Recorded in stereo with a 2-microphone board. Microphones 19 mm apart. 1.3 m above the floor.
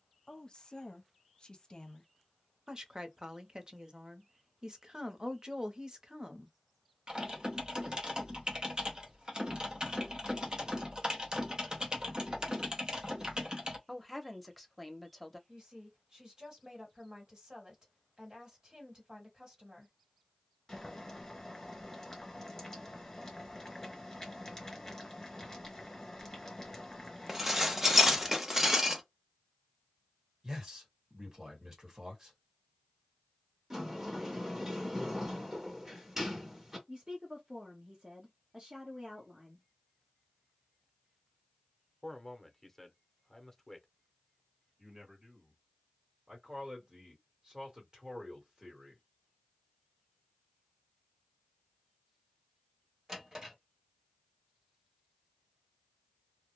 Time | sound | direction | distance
0.3 | a woman speaking | 60° left (ahead or behind) | 0.6 m
2.7 | a woman speaking | 45° right (ahead or behind) | 0.6 m
7.1 | typing on a keyboard | 40° right (ahead or behind) | 0.7 m
13.9 | a woman speaking | 5° right (ahead or behind) | 0.6 m
15.5 | a woman speaking | 35° right (ahead or behind) | 1.4 m
20.7 | boiling | 25° left (ahead or behind) | 1.6 m
27.3 | dishes clattering | 20° right (ahead or behind) | 0.5 m
30.4 | a man speaking | 35° right (ahead or behind) | 1.4 m
33.7 | a sliding door | 30° right (ahead or behind) | 0.9 m
36.9 | a woman speaking | 40° right (ahead or behind) | 0.9 m
42.0 | a man speaking | 15° left (ahead or behind) | 0.7 m
44.8 | a man speaking | 45° right (ahead or behind) | 1.4 m
46.3 | a man speaking | 40° right (ahead or behind) | 1.2 m
53.1 | a drawer | 25° right (ahead or behind) | 1.6 m